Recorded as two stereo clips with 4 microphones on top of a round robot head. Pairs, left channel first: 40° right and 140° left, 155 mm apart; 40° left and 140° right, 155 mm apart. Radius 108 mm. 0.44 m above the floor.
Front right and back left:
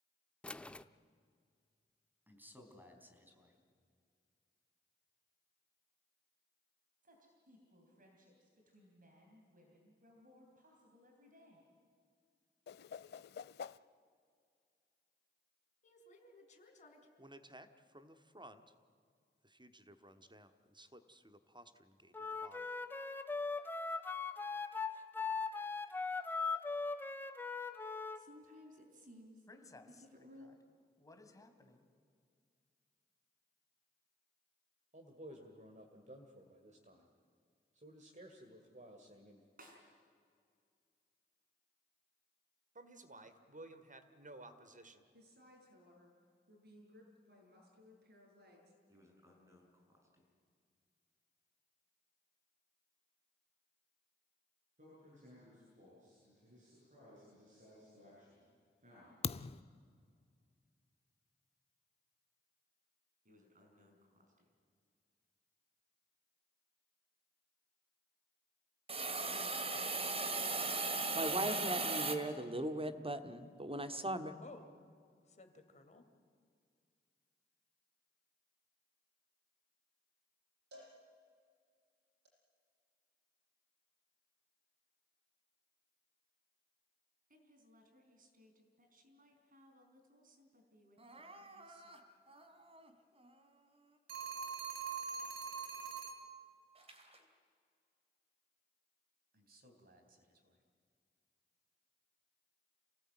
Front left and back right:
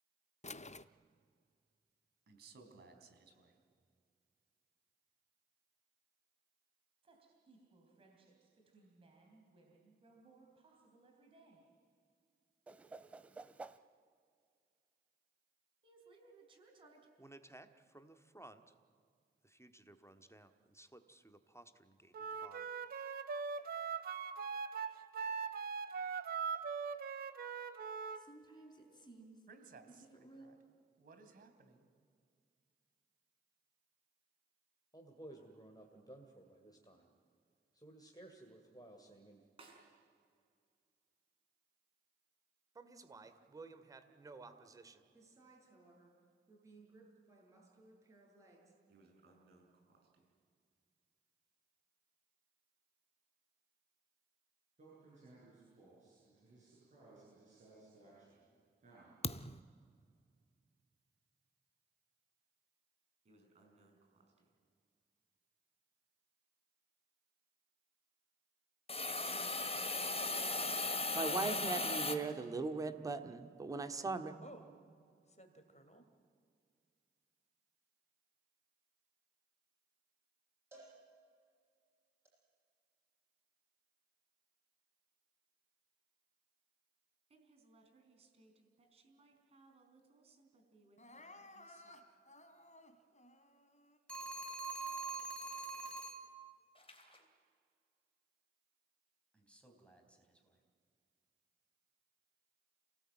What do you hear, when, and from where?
0.4 s keys jangling: 40° left, 0.7 m
2.3 s a man speaking: 145° right, 4 m
7.0 s a woman speaking: 170° left, 4 m
12.7 s a whoosh: 55° right, 0.5 m
15.8 s a woman speaking: 80° right, 4.5 m
17.2 s a man speaking: 100° left, 1.4 m
22.1 s a flute: 120° right, 1.2 m
28.1 s a woman speaking: 110° left, 5 m
29.5 s a man speaking: 110° right, 3 m
34.9 s a man speaking: 105° left, 2 m
39.6 s a snare drum: 165° left, 5.5 m
42.8 s a man speaking: 155° left, 2 m
45.1 s a woman speaking: 150° left, 7.5 m
48.9 s a man speaking: 150° right, 7 m
54.8 s a man speaking: straight behind, 9.5 m
59.2 s a thud: straight ahead, 0.6 m
63.2 s a man speaking: 175° left, 6 m
68.9 s a hiss: 90° left, 1.8 m
71.2 s a woman speaking: 165° left, 1.5 m
74.4 s a woman speaking: straight ahead, 3 m
80.7 s a cowbell: 145° left, 9.5 m
87.3 s a woman speaking: 170° left, 4 m
91.0 s crying: 85° left, 1.6 m
94.1 s a phone ringing: 125° left, 3 m
96.8 s a splash: 90° left, 3 m
99.3 s a man speaking: 125° left, 4 m